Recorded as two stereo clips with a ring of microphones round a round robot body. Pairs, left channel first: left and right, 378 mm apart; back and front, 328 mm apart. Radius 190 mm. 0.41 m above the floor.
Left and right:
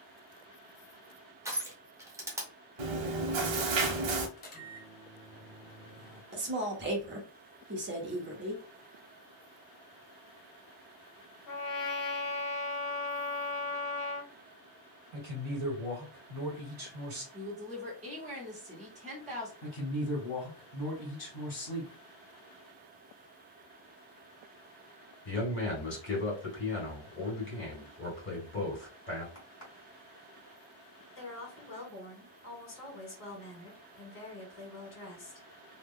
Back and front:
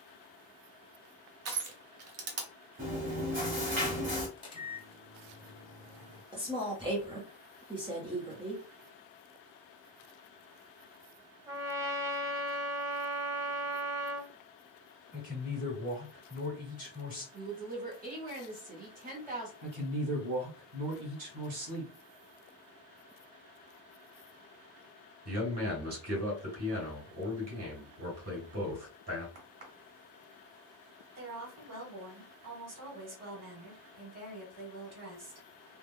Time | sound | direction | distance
1.4 | crushing | 10° right | 0.7 m
2.8 | chewing | 70° right | 0.8 m
4.4 | a microwave | 120° left | 1.2 m
6.3 | a woman speaking | 65° right | 0.9 m
11.5 | a trumpet | 75° left | 0.9 m
15.1 | a man speaking | 115° right | 1.9 m
17.3 | a woman speaking | 35° right | 1.1 m
19.6 | a man speaking | 20° left | 2.0 m
25.2 | a man speaking | 35° left | 2 m
29.4 | a crack | 35° left | 2 m
31.1 | a woman speaking | 35° left | 1.9 m